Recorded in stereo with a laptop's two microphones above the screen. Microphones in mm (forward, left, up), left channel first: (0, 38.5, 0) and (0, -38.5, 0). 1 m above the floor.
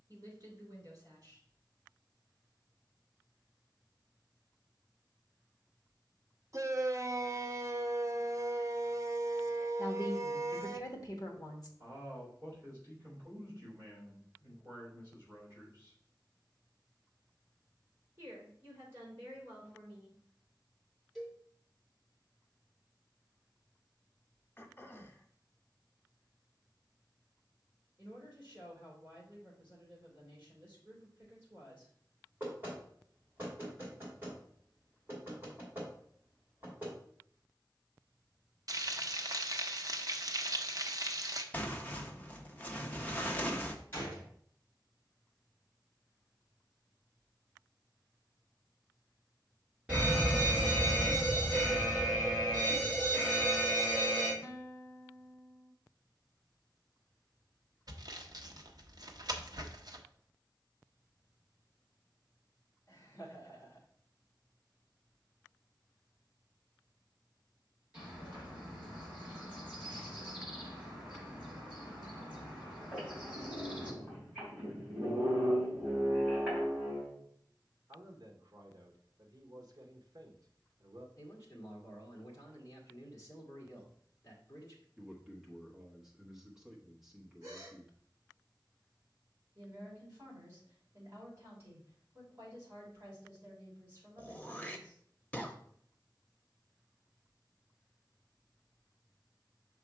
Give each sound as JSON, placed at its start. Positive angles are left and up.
{"t": 0.1, "sound": "a woman speaking", "side_deg": -50, "distance_m": 3.0}
{"t": 6.5, "sound": "a shout", "side_deg": -40, "distance_m": 0.7}
{"t": 9.8, "sound": "a woman speaking", "side_deg": 50, "distance_m": 1.2}
{"t": 11.8, "sound": "a man speaking", "side_deg": -30, "distance_m": 3.5}
{"t": 18.2, "sound": "a woman speaking", "side_deg": -30, "distance_m": 3.0}
{"t": 21.1, "sound": "a cowbell", "side_deg": 0, "distance_m": 2.0}
{"t": 24.6, "sound": "throat clearing", "side_deg": 25, "distance_m": 0.9}
{"t": 28.0, "sound": "a woman speaking", "side_deg": -25, "distance_m": 3.5}
{"t": 32.4, "sound": "knocking", "side_deg": -30, "distance_m": 2.0}
{"t": 38.7, "sound": "frying", "side_deg": -50, "distance_m": 0.6}
{"t": 41.5, "sound": "tearing paper", "side_deg": 20, "distance_m": 0.7}
{"t": 43.9, "sound": "a gunshot", "side_deg": 30, "distance_m": 2.0}
{"t": 49.9, "sound": "a fire alarm", "side_deg": -20, "distance_m": 2.5}
{"t": 54.4, "sound": "a guitar", "side_deg": 35, "distance_m": 0.8}
{"t": 57.9, "sound": "sawing", "side_deg": -55, "distance_m": 0.6}
{"t": 62.9, "sound": "laughter", "side_deg": 35, "distance_m": 1.3}
{"t": 67.9, "sound": "a bird", "side_deg": -15, "distance_m": 3.5}
{"t": 72.9, "sound": "a squeak", "side_deg": -15, "distance_m": 3.0}
{"t": 77.9, "sound": "a man speaking", "side_deg": -45, "distance_m": 1.0}
{"t": 81.2, "sound": "a man speaking", "side_deg": 40, "distance_m": 1.6}
{"t": 85.0, "sound": "a man speaking", "side_deg": -5, "distance_m": 1.2}
{"t": 87.4, "sound": "a gasp", "side_deg": -40, "distance_m": 1.3}
{"t": 89.5, "sound": "a woman speaking", "side_deg": -35, "distance_m": 3.0}
{"t": 94.2, "sound": "throat clearing", "side_deg": 20, "distance_m": 0.8}